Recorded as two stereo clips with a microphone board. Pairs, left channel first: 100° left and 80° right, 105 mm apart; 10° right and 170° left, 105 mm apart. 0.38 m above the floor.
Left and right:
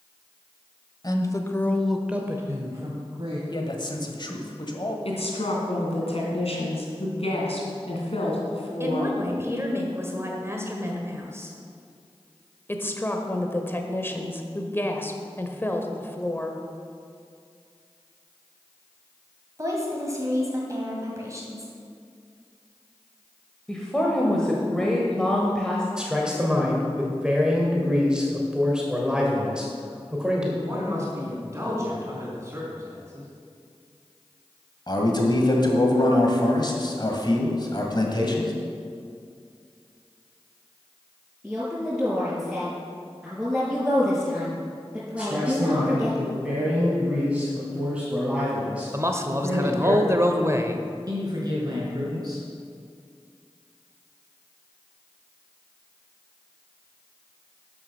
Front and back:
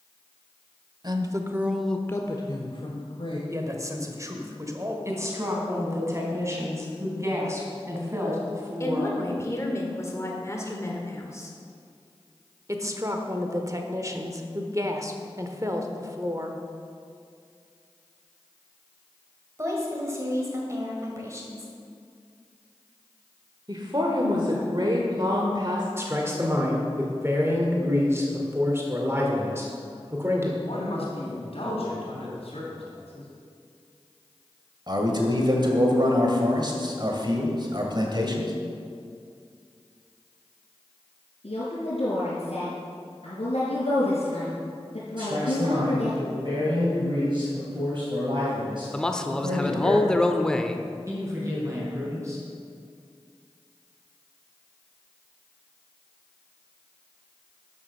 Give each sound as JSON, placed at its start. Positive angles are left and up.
{"t": 1.0, "sound": "a woman speaking", "azimuth_deg": 135, "distance_m": 1.2}
{"t": 3.5, "sound": "a man speaking", "azimuth_deg": 120, "distance_m": 1.5}
{"t": 5.0, "sound": "a woman speaking", "azimuth_deg": 110, "distance_m": 2.5}
{"t": 8.8, "sound": "a woman speaking", "azimuth_deg": -45, "distance_m": 1.6}
{"t": 12.7, "sound": "a woman speaking", "azimuth_deg": 150, "distance_m": 1.1}
{"t": 19.6, "sound": "a woman speaking", "azimuth_deg": -135, "distance_m": 1.9}
{"t": 23.7, "sound": "a woman speaking", "azimuth_deg": 180, "distance_m": 1.3}
{"t": 26.0, "sound": "a man speaking", "azimuth_deg": -155, "distance_m": 1.6}
{"t": 30.6, "sound": "a man speaking", "azimuth_deg": -15, "distance_m": 4.0}
{"t": 34.9, "sound": "a man speaking", "azimuth_deg": 135, "distance_m": 1.9}
{"t": 41.4, "sound": "a woman speaking", "azimuth_deg": 5, "distance_m": 4.5}
{"t": 45.2, "sound": "a man speaking", "azimuth_deg": -155, "distance_m": 2.5}
{"t": 48.9, "sound": "a man speaking", "azimuth_deg": -85, "distance_m": 0.9}
{"t": 51.1, "sound": "a man speaking", "azimuth_deg": -130, "distance_m": 4.5}